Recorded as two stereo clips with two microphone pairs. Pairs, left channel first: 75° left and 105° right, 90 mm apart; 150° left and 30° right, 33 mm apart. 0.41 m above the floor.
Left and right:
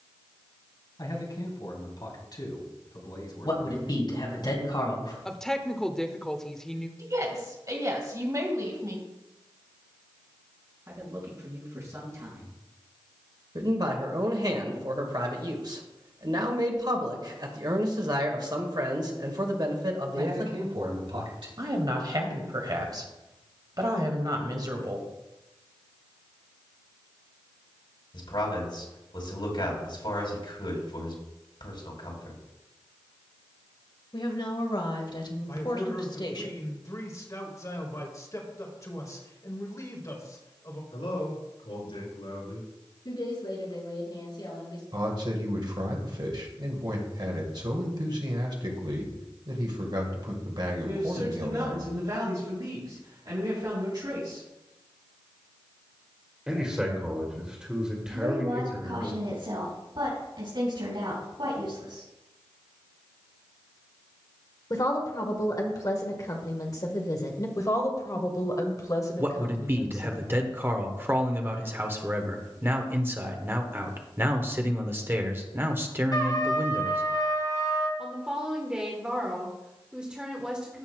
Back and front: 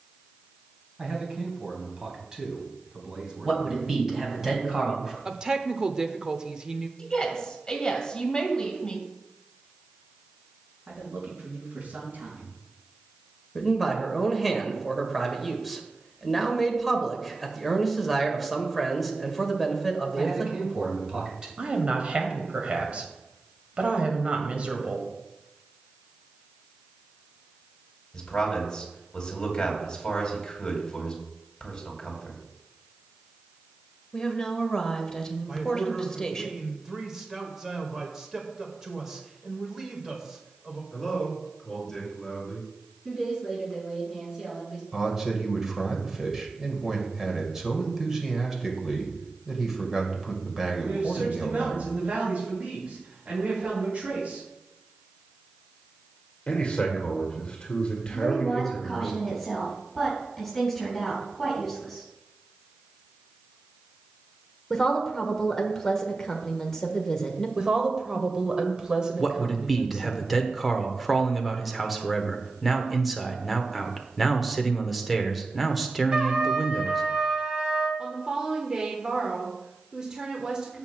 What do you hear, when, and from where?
1.0 s a man speaking: 40° left, 3 m
3.4 s a man speaking: 45° left, 3 m
5.2 s a woman speaking: 10° right, 0.8 m
7.0 s a woman speaking: 145° right, 2.5 m
10.9 s a man speaking: 50° right, 4 m
13.6 s a man speaking: 115° right, 1.6 m
20.2 s a man speaking: 95° right, 5 m
21.6 s a woman speaking: 70° right, 1.8 m
28.1 s a man speaking: 85° left, 2.5 m
34.1 s a woman speaking: 85° left, 1.4 m
35.5 s a man speaking: 40° left, 2 m
40.9 s a man speaking: 70° left, 4 m
43.0 s a woman speaking: 45° left, 5 m
44.9 s a man speaking: 100° right, 2.0 m
50.8 s a man speaking: 70° right, 4 m
56.5 s a man speaking: 175° right, 1.6 m
58.1 s a woman speaking: 125° right, 4 m
64.7 s a woman speaking: 80° left, 1.2 m
67.6 s a woman speaking: 35° left, 1.5 m
69.2 s a man speaking: 110° right, 1.1 m
76.1 s a trumpet: 35° left, 1.7 m
78.0 s a woman speaking: 40° right, 1.4 m